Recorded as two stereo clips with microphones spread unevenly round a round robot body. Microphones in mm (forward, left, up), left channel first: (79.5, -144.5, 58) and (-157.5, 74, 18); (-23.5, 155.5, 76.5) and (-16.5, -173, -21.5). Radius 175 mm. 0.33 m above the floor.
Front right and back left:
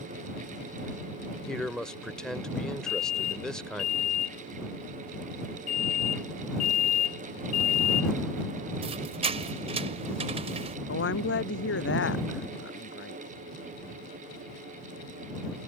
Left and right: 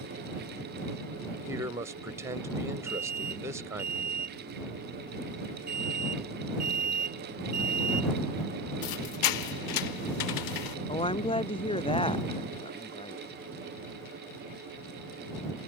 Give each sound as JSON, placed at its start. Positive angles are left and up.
{"t": 1.5, "sound": "a man speaking", "azimuth_deg": -140}
{"t": 2.9, "sound": "an alarm", "azimuth_deg": -85}
{"t": 8.8, "sound": "a squeak", "azimuth_deg": 80}
{"t": 10.9, "sound": "a woman speaking", "azimuth_deg": 15}